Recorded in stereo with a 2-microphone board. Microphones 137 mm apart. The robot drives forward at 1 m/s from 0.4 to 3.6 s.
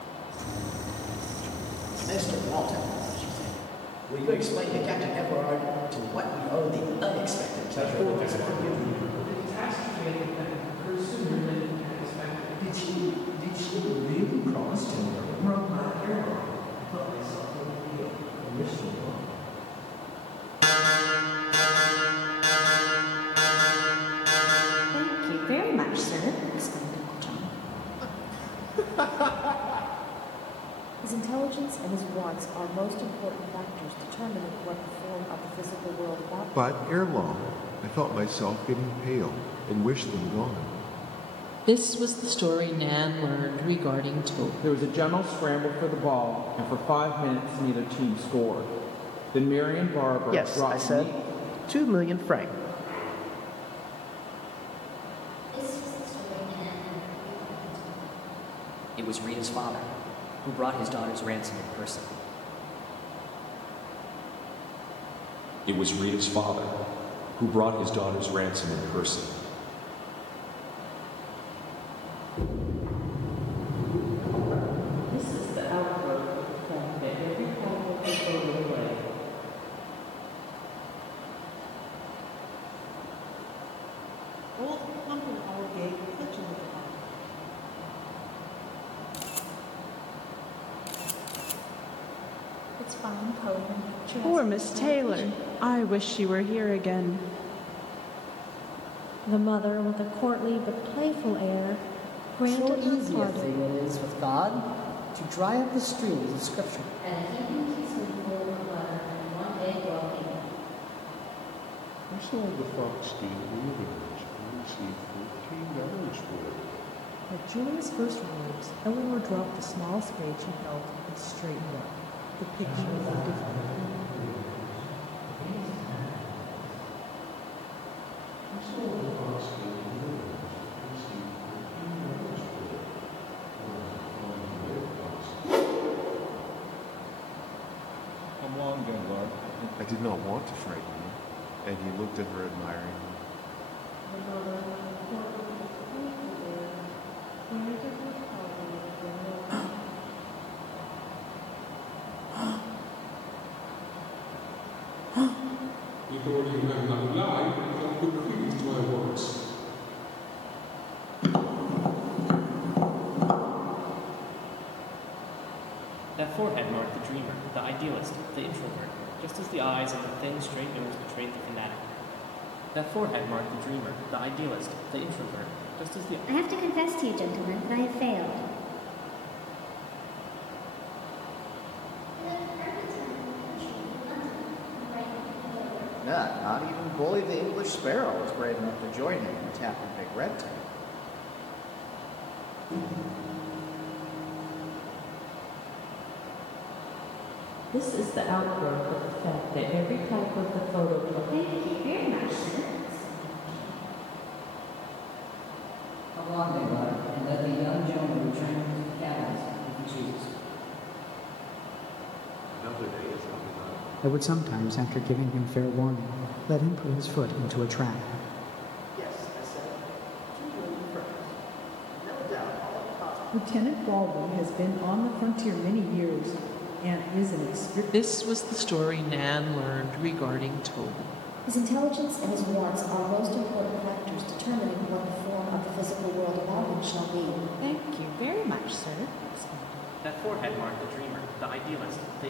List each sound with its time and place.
2.1 s a man speaking: 5° right (ahead or behind), 2.5 m
7.8 s a man speaking: 75° right (ahead or behind), 2 m
9.2 s a woman speaking: 5° right (ahead or behind), 4.5 m
12.6 s a man speaking: 20° left (ahead or behind), 4 m
15.7 s a man speaking: 10° right (ahead or behind), 6 m
20.6 s an alarm: 55° right (ahead or behind), 3.5 m
24.9 s a woman speaking: 25° left (ahead or behind), 1.7 m
27.7 s laughter: 30° left (ahead or behind), 0.6 m
31.0 s a woman speaking: 15° left (ahead or behind), 1.2 m
36.5 s a man speaking: 10° right (ahead or behind), 0.8 m
41.7 s a woman speaking: 35° right (ahead or behind), 0.8 m
44.6 s a woman speaking: 30° left (ahead or behind), 0.7 m
50.3 s a man speaking: 5° right (ahead or behind), 0.5 m
52.9 s a clunk: 20° left (ahead or behind), 4 m
55.5 s a woman speaking: 50° right (ahead or behind), 6 m
59.0 s a man speaking: centre (ahead or behind), 1.2 m
65.7 s a man speaking: 35° right (ahead or behind), 1.1 m
72.4 s a splash: 50° left (ahead or behind), 3.5 m
75.1 s a woman speaking: 70° right (ahead or behind), 1.9 m
78.0 s a guitar: 60° left (ahead or behind), 3 m
84.6 s a woman speaking: 50° right (ahead or behind), 1.4 m
89.1 s a camera shutter: 45° left (ahead or behind), 0.7 m
92.8 s a woman speaking: 35° right (ahead or behind), 1.2 m
94.2 s a woman speaking: 5° left (ahead or behind), 0.6 m
99.3 s a woman speaking: 40° left (ahead or behind), 0.8 m
102.5 s a man speaking: 25° right (ahead or behind), 1.0 m
107.0 s a woman speaking: 10° left (ahead or behind), 3.5 m
112.1 s a man speaking: 70° left (ahead or behind), 1.0 m
117.3 s a woman speaking: 25° right (ahead or behind), 0.8 m
122.6 s a man speaking: 80° right, 3.5 m
128.5 s a man speaking: 80° right, 6.5 m
135.4 s a whoosh: 5° right (ahead or behind), 2 m
138.4 s a man speaking: 60° right (ahead or behind), 0.9 m
139.8 s a man speaking: 10° right (ahead or behind), 0.7 m
144.1 s a woman speaking: 35° left (ahead or behind), 1.6 m
149.5 s a gasp: 20° right (ahead or behind), 0.6 m
156.1 s a man speaking: 40° right (ahead or behind), 2 m
161.2 s tapping: 50° left (ahead or behind), 1.1 m
166.2 s a man speaking: 55° right (ahead or behind), 1.2 m
172.8 s a man speaking: 35° right (ahead or behind), 1.1 m
176.3 s a woman speaking: 80° right, 1.2 m
182.2 s a woman speaking: 85° right, 6 m
186.0 s a man speaking: 25° left (ahead or behind), 1.1 m
192.7 s a microwave: 20° right (ahead or behind), 1.9 m
197.7 s a woman speaking: 50° left (ahead or behind), 1.3 m
201.3 s a woman speaking: 60° right (ahead or behind), 2 m
206.2 s a man speaking: 40° left (ahead or behind), 4.5 m
212.5 s a man speaking: 20° right (ahead or behind), 1.8 m
214.0 s a man speaking: 30° left (ahead or behind), 0.6 m
219.0 s a man speaking: 25° left (ahead or behind), 3 m
223.3 s a woman speaking: 70° right (ahead or behind), 0.8 m
227.9 s a woman speaking: 5° left (ahead or behind), 0.7 m
231.5 s a woman speaking: 65° right (ahead or behind), 1.9 m
237.6 s a woman speaking: 35° right (ahead or behind), 0.8 m
240.0 s a man speaking: 10° left (ahead or behind), 2.0 m